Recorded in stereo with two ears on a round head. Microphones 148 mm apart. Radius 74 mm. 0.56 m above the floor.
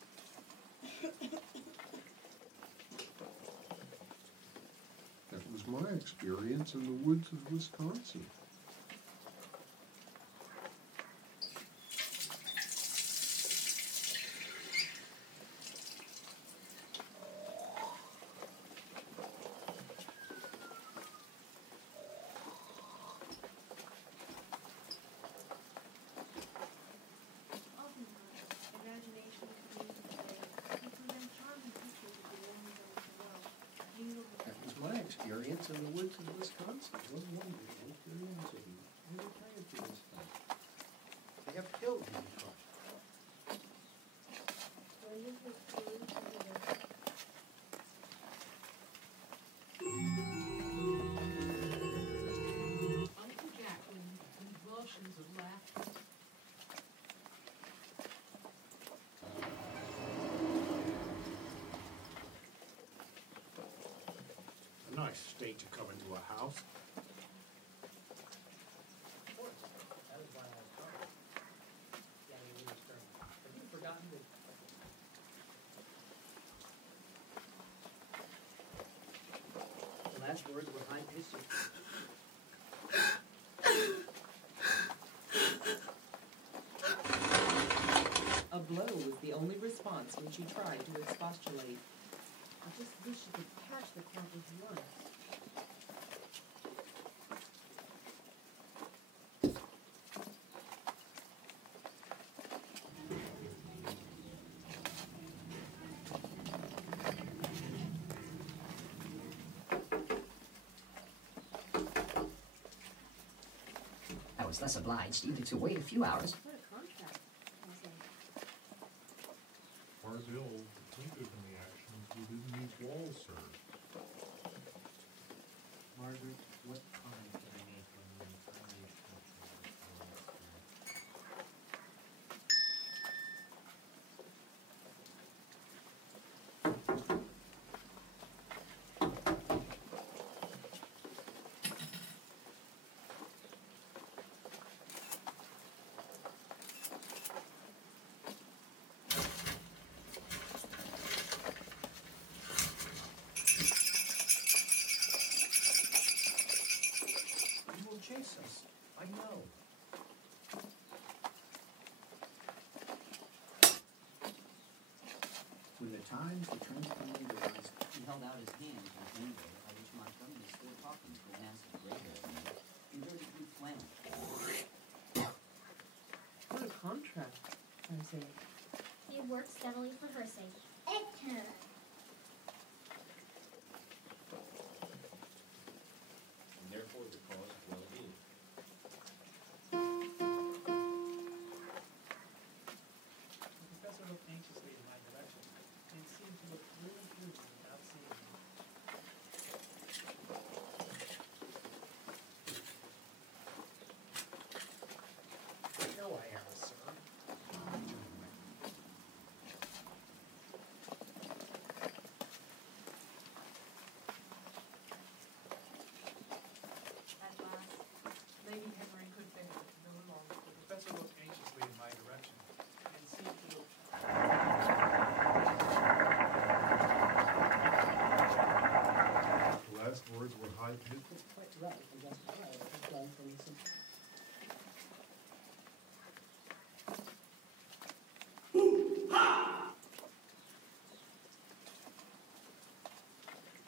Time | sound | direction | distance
0.8 | a cough | 40° left (ahead or behind) | 0.8 m
2.9 | a microwave | 20° left (ahead or behind) | 0.6 m
5.3 | a man speaking | 20° right (ahead or behind) | 0.6 m
11.4 | a running tap | 55° left (ahead or behind) | 0.6 m
17.1 | snoring | 25° right (ahead or behind) | 1.0 m
23.3 | a squeak | 5° left (ahead or behind) | 1.1 m
27.8 | a woman speaking | 40° right (ahead or behind) | 1.2 m
34.5 | a man speaking | 50° right (ahead or behind) | 0.9 m
37.0 | a man speaking | 15° right (ahead or behind) | 0.8 m
41.5 | a man speaking | 5° left (ahead or behind) | 0.8 m
45.0 | a woman speaking | 10° right (ahead or behind) | 1.2 m
49.8 | a chime | 45° left (ahead or behind) | 0.8 m
53.2 | a woman speaking | 15° left (ahead or behind) | 1.4 m
59.2 | a sliding door | 5° left (ahead or behind) | 0.5 m
64.8 | a man speaking | 30° right (ahead or behind) | 0.7 m
69.4 | a man speaking | 40° left (ahead or behind) | 1.1 m
73.2 | a whoosh | centre (ahead or behind) | 0.5 m
80.1 | a man speaking | 5° right (ahead or behind) | 1.0 m
81.5 | crying | 60° left (ahead or behind) | 0.6 m
87.0 | crumpling | 10° left (ahead or behind) | 0.7 m
88.5 | a woman speaking | 30° right (ahead or behind) | 0.9 m
92.6 | a woman speaking | 15° left (ahead or behind) | 0.9 m
99.4 | writing | 30° right (ahead or behind) | 0.8 m
102.9 | a child speaking | 45° right (ahead or behind) | 0.6 m
109.7 | knocking | 55° left (ahead or behind) | 0.7 m
114.4 | a man speaking | 15° left (ahead or behind) | 1.3 m
116.4 | a woman speaking | 35° left (ahead or behind) | 1.3 m
120.0 | a man speaking | 10° left (ahead or behind) | 1.5 m
125.9 | a man speaking | 15° left (ahead or behind) | 1.6 m
130.9 | a clink | 15° left (ahead or behind) | 0.7 m
132.5 | a bell | 60° left (ahead or behind) | 0.8 m
136.6 | knocking | 25° left (ahead or behind) | 0.6 m
141.6 | cutlery clinking | 5° left (ahead or behind) | 0.5 m
144.9 | a camera shutter | 65° left (ahead or behind) | 0.6 m
149.1 | crumpling | 75° left (ahead or behind) | 1.0 m
153.4 | a rattle | centre (ahead or behind) | 0.8 m
157.7 | a man speaking | 40° left (ahead or behind) | 1.2 m
163.6 | breaking glass | 60° right (ahead or behind) | 0.5 m
165.8 | a man speaking | 30° left (ahead or behind) | 0.7 m
167.9 | a man speaking | 25° right (ahead or behind) | 1.5 m
174.1 | throat clearing | 40° left (ahead or behind) | 1.2 m
176.5 | a woman speaking | 10° right (ahead or behind) | 0.8 m
179.1 | a woman speaking | 30° left (ahead or behind) | 1.2 m
180.9 | a child speaking | 30° right (ahead or behind) | 1.2 m
186.6 | a man speaking | 35° left (ahead or behind) | 0.9 m
189.7 | a piano | 45° left (ahead or behind) | 0.6 m
193.6 | a man speaking | 45° left (ahead or behind) | 1.6 m
199.3 | keys jangling | centre (ahead or behind) | 1.4 m
205.8 | a man speaking | 5° left (ahead or behind) | 1.6 m
207.3 | dripping | 20° left (ahead or behind) | 1.3 m
217.2 | a woman speaking | 30° right (ahead or behind) | 1.4 m
220.4 | a man speaking | 10° right (ahead or behind) | 1.1 m
223.9 | boiling | 40° right (ahead or behind) | 1.2 m
229.7 | a man speaking | 10° left (ahead or behind) | 1.6 m
231.1 | a man speaking | 35° right (ahead or behind) | 0.9 m
233.7 | a bell | 15° left (ahead or behind) | 0.8 m
238.5 | a shout | 10° right (ahead or behind) | 0.8 m